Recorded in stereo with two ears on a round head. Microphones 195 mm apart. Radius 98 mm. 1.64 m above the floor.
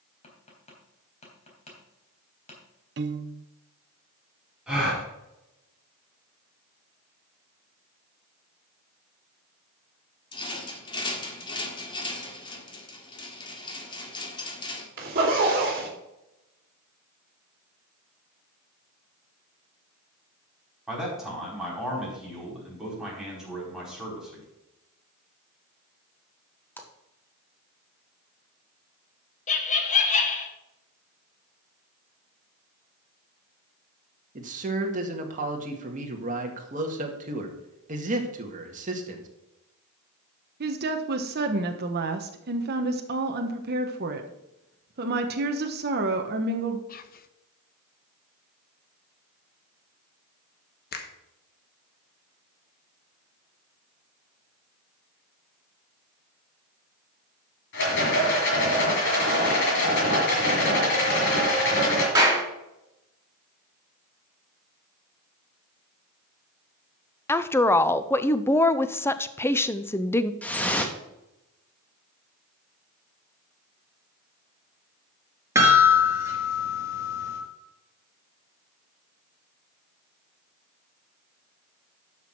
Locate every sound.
0.2 s tapping: 30° left (ahead or behind), 3.5 m
3.0 s a piano: 55° right (ahead or behind), 0.6 m
4.7 s a gasp: centre (ahead or behind), 6 m
10.3 s a rattle: 20° left (ahead or behind), 1.6 m
15.0 s a zipper: 45° right (ahead or behind), 3 m
20.9 s a man speaking: 5° right (ahead or behind), 4.5 m
26.8 s a splash: 10° left (ahead or behind), 1.4 m
29.5 s laughter: 35° left (ahead or behind), 1.3 m
34.4 s a man speaking: 35° right (ahead or behind), 1.9 m
40.6 s a woman speaking: 50° right (ahead or behind), 1.1 m
46.9 s whispering: 40° left (ahead or behind), 0.9 m
50.9 s a finger snap: 45° left (ahead or behind), 1.3 m
57.7 s a rattle: 55° left (ahead or behind), 6 m
62.1 s a clap: 15° right (ahead or behind), 4 m
67.3 s a woman speaking: 10° left (ahead or behind), 0.6 m
70.4 s dripping: 5° left (ahead or behind), 1.2 m
75.5 s a chime: 15° right (ahead or behind), 4.5 m